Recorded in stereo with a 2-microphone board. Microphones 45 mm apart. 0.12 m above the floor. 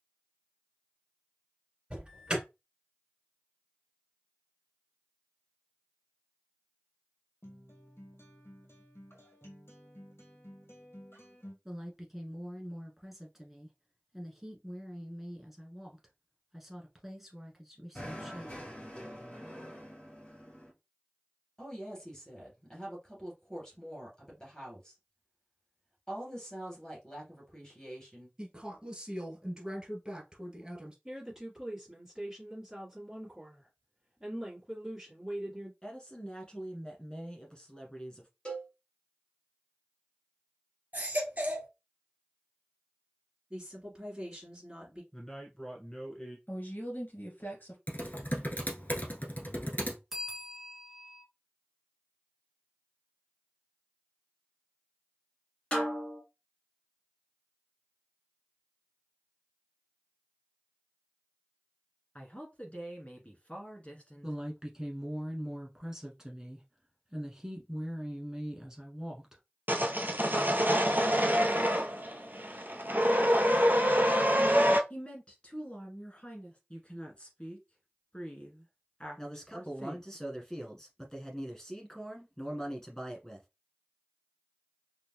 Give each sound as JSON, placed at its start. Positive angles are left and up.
{"t": 1.9, "sound": "an alarm", "side_deg": -20, "distance_m": 2.0}
{"t": 7.4, "sound": "a guitar", "side_deg": 75, "distance_m": 1.4}
{"t": 11.7, "sound": "a woman speaking", "side_deg": -5, "distance_m": 1.2}
{"t": 17.9, "sound": "knocking", "side_deg": 25, "distance_m": 2.5}
{"t": 21.6, "sound": "a woman speaking", "side_deg": 15, "distance_m": 2.5}
{"t": 28.4, "sound": "a woman speaking", "side_deg": -15, "distance_m": 2.0}
{"t": 31.1, "sound": "a woman speaking", "side_deg": -10, "distance_m": 2.0}
{"t": 35.8, "sound": "a woman speaking", "side_deg": 20, "distance_m": 1.3}
{"t": 38.5, "sound": "a cowbell", "side_deg": 25, "distance_m": 2.5}
{"t": 40.9, "sound": "a baby crying", "side_deg": -45, "distance_m": 1.3}
{"t": 43.5, "sound": "a woman speaking", "side_deg": -15, "distance_m": 1.8}
{"t": 45.1, "sound": "a man speaking", "side_deg": 15, "distance_m": 1.3}
{"t": 46.5, "sound": "a woman speaking", "side_deg": 50, "distance_m": 1.7}
{"t": 47.9, "sound": "typing on a keyboard", "side_deg": 45, "distance_m": 1.1}
{"t": 50.1, "sound": "a bell", "side_deg": -10, "distance_m": 1.4}
{"t": 55.7, "sound": "a snare drum", "side_deg": 25, "distance_m": 1.7}
{"t": 62.1, "sound": "a man speaking", "side_deg": 30, "distance_m": 1.4}
{"t": 64.2, "sound": "a woman speaking", "side_deg": -15, "distance_m": 1.1}
{"t": 69.7, "sound": "sawing", "side_deg": -55, "distance_m": 0.7}
{"t": 74.9, "sound": "a woman speaking", "side_deg": 25, "distance_m": 1.3}
{"t": 76.7, "sound": "a woman speaking", "side_deg": 30, "distance_m": 1.3}
{"t": 79.2, "sound": "a man speaking", "side_deg": 10, "distance_m": 1.1}